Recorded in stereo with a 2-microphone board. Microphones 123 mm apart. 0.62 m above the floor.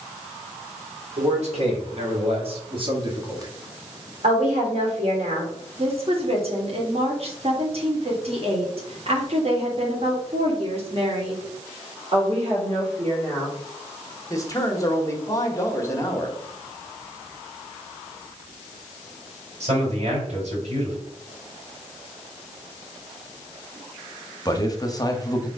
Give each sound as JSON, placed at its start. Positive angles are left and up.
{"t": 1.2, "sound": "a man speaking", "side_deg": -65, "distance_m": 2.0}
{"t": 4.2, "sound": "a woman speaking", "side_deg": -60, "distance_m": 2.5}
{"t": 5.8, "sound": "a woman speaking", "side_deg": -55, "distance_m": 1.6}
{"t": 12.1, "sound": "a woman speaking", "side_deg": -55, "distance_m": 2.5}
{"t": 14.3, "sound": "a man speaking", "side_deg": 25, "distance_m": 1.0}
{"t": 19.6, "sound": "a man speaking", "side_deg": -60, "distance_m": 3.0}
{"t": 24.4, "sound": "a man speaking", "side_deg": 30, "distance_m": 0.8}